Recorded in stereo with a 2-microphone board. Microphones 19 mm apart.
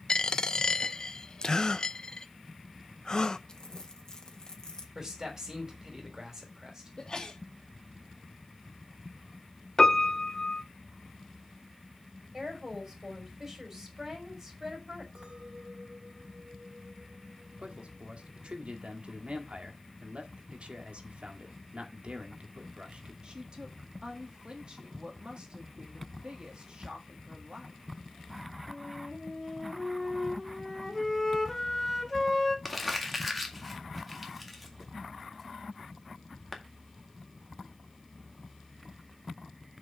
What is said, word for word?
Her step seemed to pity the grass it pressed. Air holes formed. Fissures sprang and spread apart. Teufelsborst attributed them to the vampire and left the picture as he found it, not daring to put brush to it. She took unflinching what must have been the biggest shock in her life.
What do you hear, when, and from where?
0.1 s a dropped coin: 45° left (ahead or behind), 0.5 m
1.4 s a gasp: 35° left (ahead or behind), 0.6 m
3.5 s crumpling: 40° left (ahead or behind), 1.6 m
5.0 s a man speaking: 30° right (ahead or behind), 3.5 m
7.0 s a sneeze: 40° left (ahead or behind), 1.9 m
9.8 s a piano: 30° left (ahead or behind), 0.8 m
12.3 s a woman speaking: 25° right (ahead or behind), 3 m
15.2 s a clink: 40° right (ahead or behind), 3.5 m
17.6 s a man speaking: 75° right (ahead or behind), 1.9 m
23.2 s a woman speaking: 50° right (ahead or behind), 2.5 m
28.7 s a flute: centre (ahead or behind), 2 m
32.6 s crumpling: 5° right (ahead or behind), 1.9 m